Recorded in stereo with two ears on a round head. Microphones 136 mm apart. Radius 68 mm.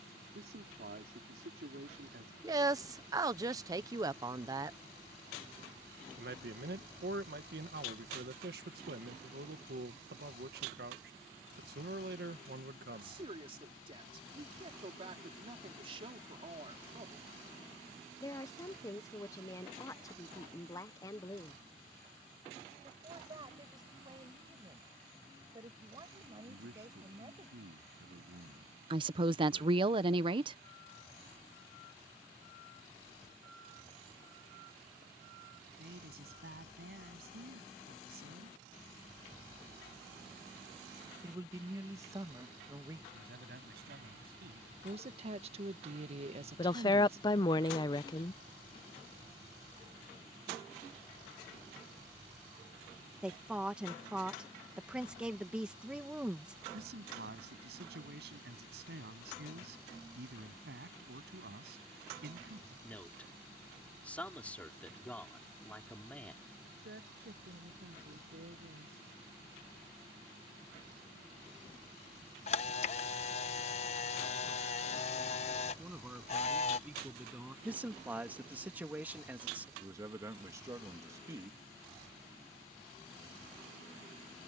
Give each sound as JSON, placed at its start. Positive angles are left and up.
{"t": 0.3, "sound": "a man speaking", "side_deg": -70}
{"t": 2.4, "sound": "a woman speaking", "side_deg": -25}
{"t": 6.2, "sound": "a man speaking", "side_deg": -70}
{"t": 12.9, "sound": "a woman speaking", "side_deg": -35}
{"t": 18.2, "sound": "a woman speaking", "side_deg": 20}
{"t": 22.8, "sound": "a woman speaking", "side_deg": -30}
{"t": 26.5, "sound": "a man speaking", "side_deg": -80}
{"t": 28.9, "sound": "a woman speaking", "side_deg": -35}
{"t": 35.8, "sound": "a woman speaking", "side_deg": -70}
{"t": 41.2, "sound": "a man speaking", "side_deg": -20}
{"t": 43.1, "sound": "a man speaking", "side_deg": -75}
{"t": 44.8, "sound": "a woman speaking", "side_deg": -40}
{"t": 46.6, "sound": "a woman speaking", "side_deg": 25}
{"t": 53.2, "sound": "a woman speaking", "side_deg": -5}
{"t": 56.7, "sound": "a man speaking", "side_deg": -80}
{"t": 62.8, "sound": "a man speaking", "side_deg": 10}
{"t": 66.8, "sound": "a woman speaking", "side_deg": -75}
{"t": 72.5, "sound": "a camera shutter", "side_deg": 45}
{"t": 75.8, "sound": "a man speaking", "side_deg": -10}
{"t": 77.7, "sound": "a man speaking", "side_deg": -10}
{"t": 79.8, "sound": "a man speaking", "side_deg": -20}